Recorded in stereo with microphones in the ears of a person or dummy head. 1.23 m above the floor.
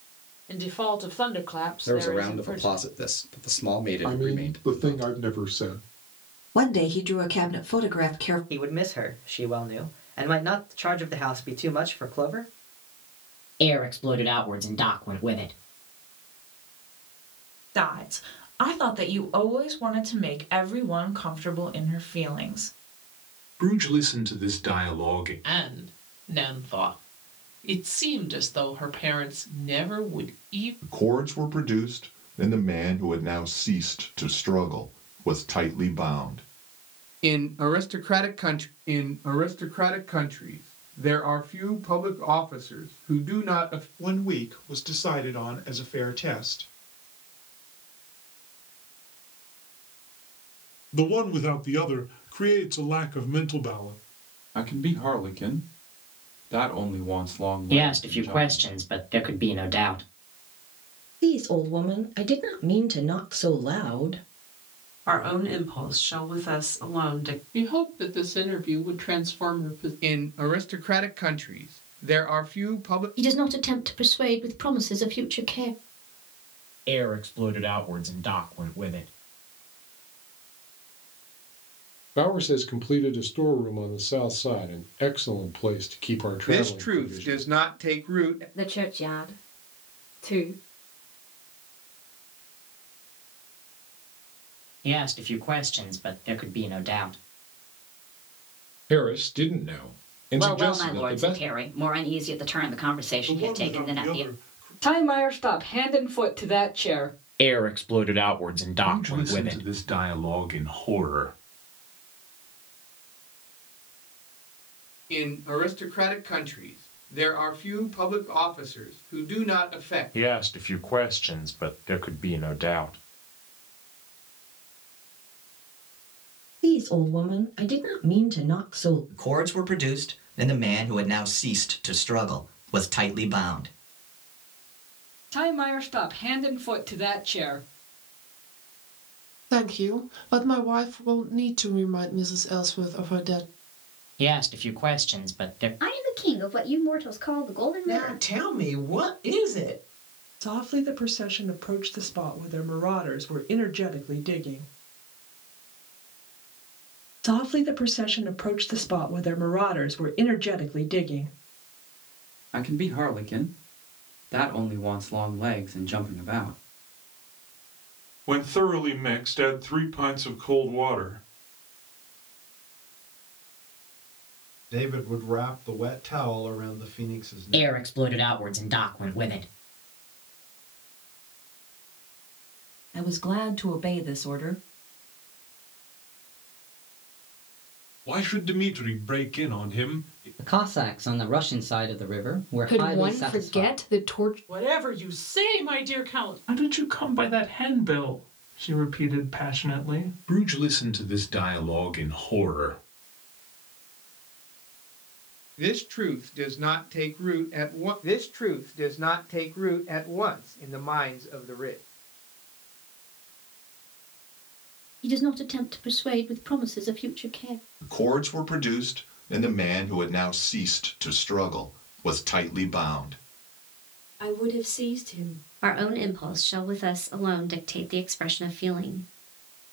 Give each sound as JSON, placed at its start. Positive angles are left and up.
{"t": 0.5, "sound": "a woman speaking", "side_deg": 15, "distance_m": 0.7}
{"t": 1.9, "sound": "a man speaking", "side_deg": 45, "distance_m": 0.8}
{"t": 4.0, "sound": "a man speaking", "side_deg": -20, "distance_m": 0.8}
{"t": 6.5, "sound": "a woman speaking", "side_deg": 55, "distance_m": 0.5}
{"t": 8.5, "sound": "a man speaking", "side_deg": -15, "distance_m": 0.8}
{"t": 13.6, "sound": "a man speaking", "side_deg": 25, "distance_m": 0.7}
{"t": 17.8, "sound": "a woman speaking", "side_deg": -35, "distance_m": 1.4}
{"t": 23.6, "sound": "a man speaking", "side_deg": -60, "distance_m": 1.1}
{"t": 25.4, "sound": "a woman speaking", "side_deg": -40, "distance_m": 1.2}
{"t": 30.8, "sound": "a man speaking", "side_deg": -15, "distance_m": 0.6}
{"t": 37.2, "sound": "a man speaking", "side_deg": -25, "distance_m": 0.5}
{"t": 38.9, "sound": "a man speaking", "side_deg": -10, "distance_m": 0.6}
{"t": 44.0, "sound": "a man speaking", "side_deg": 20, "distance_m": 1.3}
{"t": 50.9, "sound": "a man speaking", "side_deg": 40, "distance_m": 0.6}
{"t": 54.5, "sound": "a man speaking", "side_deg": -35, "distance_m": 1.4}
{"t": 57.7, "sound": "a man speaking", "side_deg": -20, "distance_m": 1.2}
{"t": 61.2, "sound": "a woman speaking", "side_deg": -45, "distance_m": 0.7}
{"t": 65.1, "sound": "a woman speaking", "side_deg": -20, "distance_m": 1.8}
{"t": 67.5, "sound": "a woman speaking", "side_deg": -25, "distance_m": 1.8}
{"t": 70.0, "sound": "a man speaking", "side_deg": -55, "distance_m": 0.6}
{"t": 73.2, "sound": "a woman speaking", "side_deg": -50, "distance_m": 1.1}
{"t": 76.9, "sound": "a man speaking", "side_deg": -30, "distance_m": 1.0}
{"t": 82.2, "sound": "a man speaking", "side_deg": 35, "distance_m": 0.6}
{"t": 86.5, "sound": "a man speaking", "side_deg": -65, "distance_m": 0.8}
{"t": 88.5, "sound": "a woman speaking", "side_deg": 45, "distance_m": 0.5}
{"t": 94.8, "sound": "a man speaking", "side_deg": -50, "distance_m": 0.9}
{"t": 98.9, "sound": "a man speaking", "side_deg": -10, "distance_m": 0.6}
{"t": 100.4, "sound": "a woman speaking", "side_deg": -10, "distance_m": 1.3}
{"t": 103.2, "sound": "a man speaking", "side_deg": -65, "distance_m": 1.3}
{"t": 104.8, "sound": "a man speaking", "side_deg": 10, "distance_m": 1.1}
{"t": 107.4, "sound": "a man speaking", "side_deg": 5, "distance_m": 0.6}
{"t": 108.8, "sound": "a man speaking", "side_deg": -25, "distance_m": 0.7}
{"t": 115.1, "sound": "a man speaking", "side_deg": 35, "distance_m": 1.4}
{"t": 120.1, "sound": "a man speaking", "side_deg": 25, "distance_m": 0.5}
{"t": 126.6, "sound": "a woman speaking", "side_deg": -40, "distance_m": 0.8}
{"t": 129.1, "sound": "a man speaking", "side_deg": -60, "distance_m": 1.3}
{"t": 135.3, "sound": "a man speaking", "side_deg": -40, "distance_m": 1.0}
{"t": 139.5, "sound": "a woman speaking", "side_deg": -85, "distance_m": 0.9}
{"t": 144.2, "sound": "a man speaking", "side_deg": -85, "distance_m": 0.8}
{"t": 145.8, "sound": "a woman speaking", "side_deg": 50, "distance_m": 0.8}
{"t": 147.9, "sound": "a woman speaking", "side_deg": -65, "distance_m": 1.3}
{"t": 150.4, "sound": "a woman speaking", "side_deg": -80, "distance_m": 0.9}
{"t": 157.2, "sound": "a woman speaking", "side_deg": 0, "distance_m": 1.1}
{"t": 162.5, "sound": "a man speaking", "side_deg": -45, "distance_m": 0.9}
{"t": 168.3, "sound": "a man speaking", "side_deg": -25, "distance_m": 1.4}
{"t": 174.7, "sound": "a man speaking", "side_deg": -25, "distance_m": 1.8}
{"t": 177.5, "sound": "a man speaking", "side_deg": 50, "distance_m": 0.8}
{"t": 182.9, "sound": "a woman speaking", "side_deg": 10, "distance_m": 1.4}
{"t": 188.1, "sound": "a man speaking", "side_deg": 30, "distance_m": 1.4}
{"t": 190.4, "sound": "a man speaking", "side_deg": -40, "distance_m": 0.6}
{"t": 192.7, "sound": "a woman speaking", "side_deg": 75, "distance_m": 0.7}
{"t": 194.5, "sound": "a woman speaking", "side_deg": -20, "distance_m": 1.5}
{"t": 196.5, "sound": "a woman speaking", "side_deg": -25, "distance_m": 1.7}
{"t": 200.3, "sound": "a man speaking", "side_deg": 45, "distance_m": 1.0}
{"t": 205.6, "sound": "a man speaking", "side_deg": -50, "distance_m": 0.7}
{"t": 208.0, "sound": "a man speaking", "side_deg": 20, "distance_m": 0.6}
{"t": 215.0, "sound": "a woman speaking", "side_deg": 0, "distance_m": 1.0}
{"t": 217.8, "sound": "a man speaking", "side_deg": 40, "distance_m": 1.1}
{"t": 224.2, "sound": "a woman speaking", "side_deg": 35, "distance_m": 1.4}
{"t": 225.6, "sound": "a woman speaking", "side_deg": -55, "distance_m": 0.9}